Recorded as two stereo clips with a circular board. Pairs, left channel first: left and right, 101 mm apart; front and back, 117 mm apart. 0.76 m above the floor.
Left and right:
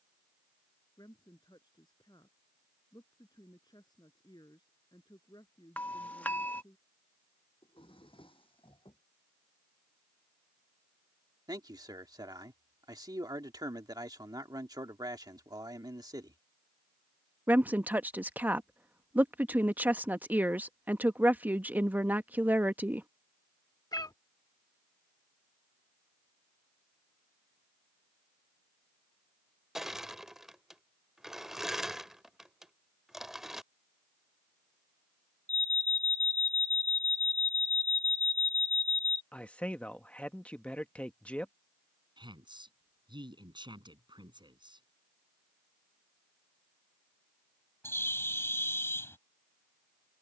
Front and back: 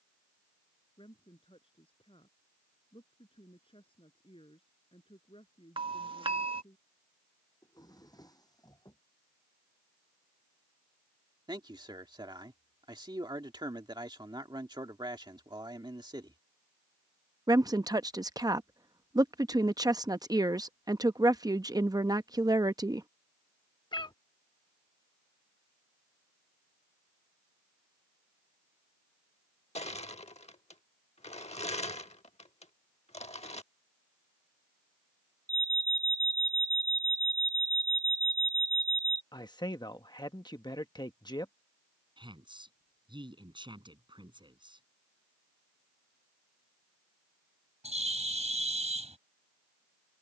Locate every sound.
1.0 s a woman speaking: 40° left
5.8 s a doorbell: 160° left
7.6 s a drawer: 55° left
11.5 s a man speaking: 135° right
17.5 s a woman speaking: 150° right
23.9 s a cat meowing: 45° left
29.8 s crushing: 5° right
35.5 s an alarm: 130° right
39.3 s a man speaking: 20° left
42.2 s a woman speaking: 130° right
47.8 s a bird: 155° left